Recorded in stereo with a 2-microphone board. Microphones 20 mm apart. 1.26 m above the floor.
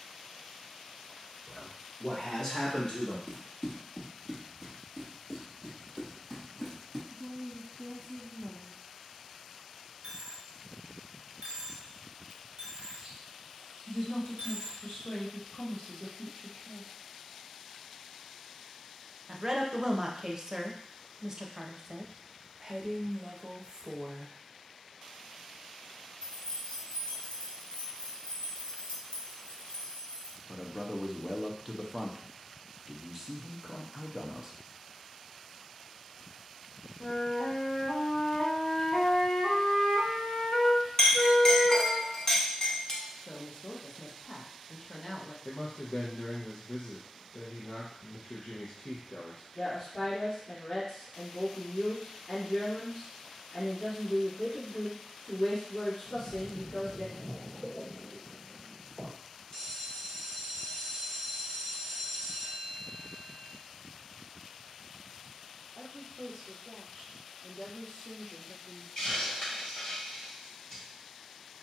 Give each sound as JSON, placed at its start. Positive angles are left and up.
{"t": 1.5, "sound": "a man speaking", "side_deg": 20, "distance_m": 1.4}
{"t": 3.3, "sound": "running footsteps", "side_deg": 30, "distance_m": 1.4}
{"t": 7.1, "sound": "a woman speaking", "side_deg": 65, "distance_m": 1.9}
{"t": 10.0, "sound": "a dropped coin", "side_deg": -55, "distance_m": 1.0}
{"t": 13.9, "sound": "a woman speaking", "side_deg": 75, "distance_m": 1.4}
{"t": 19.3, "sound": "a woman speaking", "side_deg": -25, "distance_m": 0.6}
{"t": 22.6, "sound": "a woman speaking", "side_deg": -30, "distance_m": 0.6}
{"t": 26.2, "sound": "keys jangling", "side_deg": 55, "distance_m": 1.2}
{"t": 30.5, "sound": "a man speaking", "side_deg": -10, "distance_m": 0.6}
{"t": 37.0, "sound": "a flute", "side_deg": 75, "distance_m": 0.9}
{"t": 41.0, "sound": "a clink", "side_deg": 35, "distance_m": 0.7}
{"t": 43.2, "sound": "a woman speaking", "side_deg": 25, "distance_m": 0.9}
{"t": 45.5, "sound": "a man speaking", "side_deg": 45, "distance_m": 0.6}
{"t": 49.5, "sound": "a woman speaking", "side_deg": 35, "distance_m": 2.0}
{"t": 56.0, "sound": "a splash", "side_deg": 10, "distance_m": 1.2}
{"t": 59.5, "sound": "a bell", "side_deg": 45, "distance_m": 1.3}
{"t": 65.8, "sound": "a woman speaking", "side_deg": 50, "distance_m": 2.0}
{"t": 69.0, "sound": "a hiss", "side_deg": 45, "distance_m": 2.5}